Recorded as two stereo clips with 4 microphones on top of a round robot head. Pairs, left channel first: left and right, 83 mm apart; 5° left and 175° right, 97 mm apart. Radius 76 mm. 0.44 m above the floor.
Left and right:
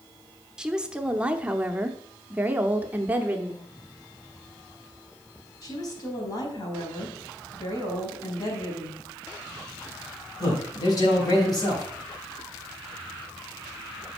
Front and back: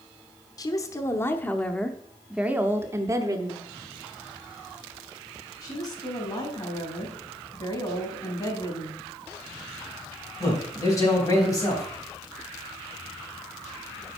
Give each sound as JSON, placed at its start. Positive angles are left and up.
{"t": 0.6, "sound": "a woman speaking", "azimuth_deg": -15, "distance_m": 1.1}
{"t": 5.6, "sound": "a woman speaking", "azimuth_deg": 55, "distance_m": 4.0}
{"t": 10.4, "sound": "a man speaking", "azimuth_deg": 55, "distance_m": 4.0}